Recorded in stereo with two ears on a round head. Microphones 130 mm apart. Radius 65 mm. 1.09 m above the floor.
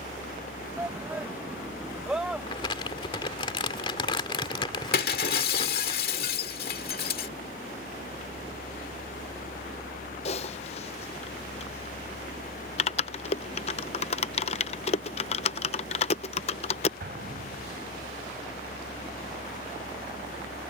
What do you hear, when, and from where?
0.8 s a shout: 10° right (ahead or behind); by 2.7 s 5° right (ahead or behind)
2.5 s crumpling: 35° left (ahead or behind)
4.9 s breaking glass: 70° left (ahead or behind)
10.2 s typing on a keyboard: 45° left (ahead or behind)
17.0 s an explosion: 65° right (ahead or behind)